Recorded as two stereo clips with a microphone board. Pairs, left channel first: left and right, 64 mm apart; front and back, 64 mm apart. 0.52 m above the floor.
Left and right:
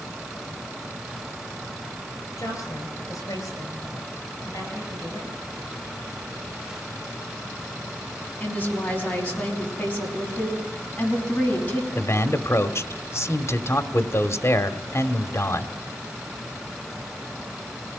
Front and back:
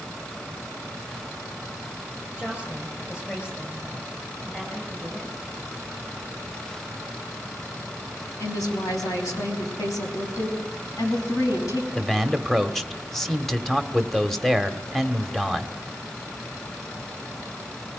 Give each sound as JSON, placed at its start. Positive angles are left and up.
{"t": 2.4, "sound": "a woman speaking", "azimuth_deg": 55, "distance_m": 9.5}
{"t": 8.4, "sound": "a woman speaking", "azimuth_deg": 25, "distance_m": 5.5}
{"t": 11.9, "sound": "a man speaking", "azimuth_deg": 85, "distance_m": 1.2}